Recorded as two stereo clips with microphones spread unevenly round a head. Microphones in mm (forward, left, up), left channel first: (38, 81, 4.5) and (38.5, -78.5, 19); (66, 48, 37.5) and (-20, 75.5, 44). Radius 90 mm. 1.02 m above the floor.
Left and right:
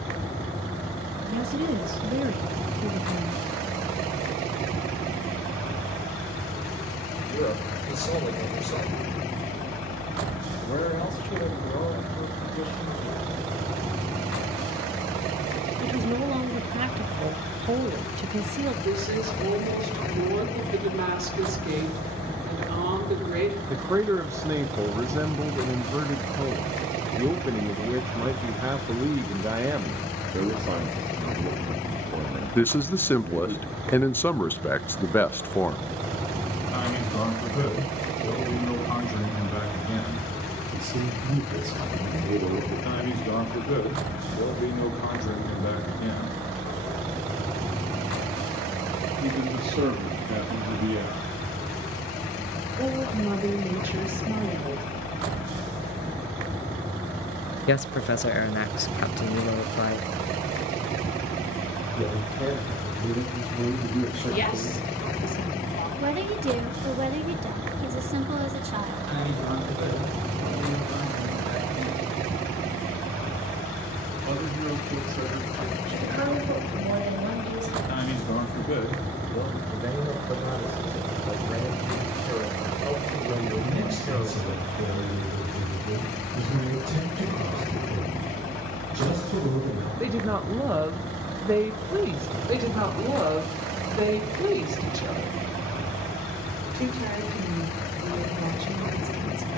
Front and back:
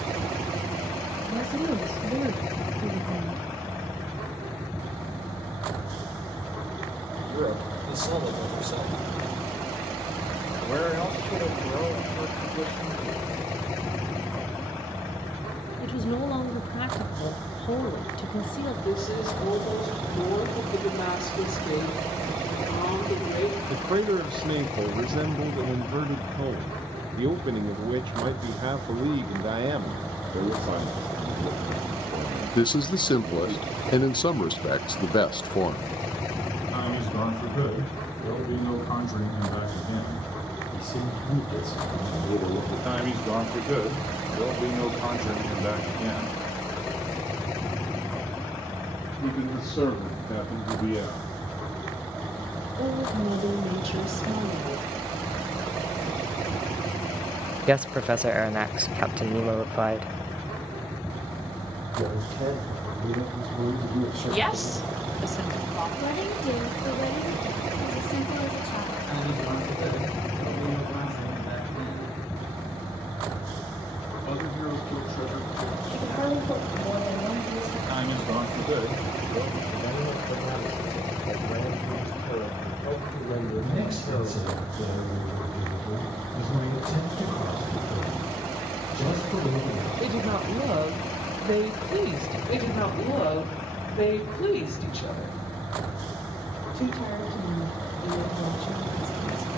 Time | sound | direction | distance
1.2 | a woman speaking | 130° right | 2.5 m
7.2 | a man speaking | 145° left | 3.5 m
10.6 | a man speaking | 55° left | 2 m
15.8 | a woman speaking | 40° right | 0.9 m
18.8 | a woman speaking | 65° right | 3.5 m
23.7 | a man speaking | 165° right | 0.6 m
30.3 | a man speaking | 155° right | 1.1 m
32.5 | a man speaking | 15° left | 0.6 m
36.7 | a man speaking | 20° left | 4.5 m
40.7 | a man speaking | 55° right | 3.5 m
42.9 | a man speaking | 80° left | 1.9 m
49.2 | a man speaking | 75° right | 1.9 m
52.8 | a woman speaking | 170° right | 3.5 m
57.7 | a man speaking | 85° left | 0.5 m
62.0 | a man speaking | 160° right | 3.5 m
64.3 | a woman speaking | 70° left | 1.5 m
66.0 | a woman speaking | 40° right | 1.5 m
69.1 | a man speaking | 90° right | 9 m
74.2 | a man speaking | 55° right | 4.5 m
75.9 | a woman speaking | 95° right | 6.5 m
77.9 | a man speaking | 130° left | 2 m
79.7 | a man speaking | 15° right | 5 m
83.6 | a man speaking | 110° right | 7.5 m
90.0 | a woman speaking | 170° right | 0.8 m
92.5 | a woman speaking | 25° right | 3.5 m
96.7 | a woman speaking | 65° right | 5 m